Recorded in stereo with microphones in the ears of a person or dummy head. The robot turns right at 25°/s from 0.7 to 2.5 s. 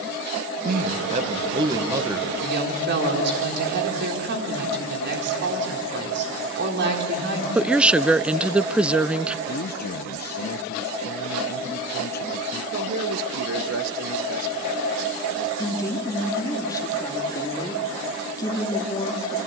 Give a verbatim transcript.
Hmm, that was Holy Mother. The young fellows went ahead of their company to the next halting place, or lagged behind Put them. your sugar into the preserving. These journeys, similar to the caring and intimate friendship between. So here was Peter dressed in his best clothes. Indeed, and indeed, she cried very late, giving the warmth of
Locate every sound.
0.7 s a man speaking: 50° right, 1.6 m; by 2.3 s 10° right, 1.6 m
2.4 s a woman speaking: 60° right (ahead or behind), 4 m; by 7.5 s 65° right (ahead or behind), 4 m
7.5 s a woman speaking: 5° right (ahead or behind), 0.6 m
9.5 s a man speaking: 45° left (ahead or behind), 1.2 m
12.7 s a man speaking: 70° right (ahead or behind), 2 m
15.6 s a woman speaking: 25° left (ahead or behind), 2.5 m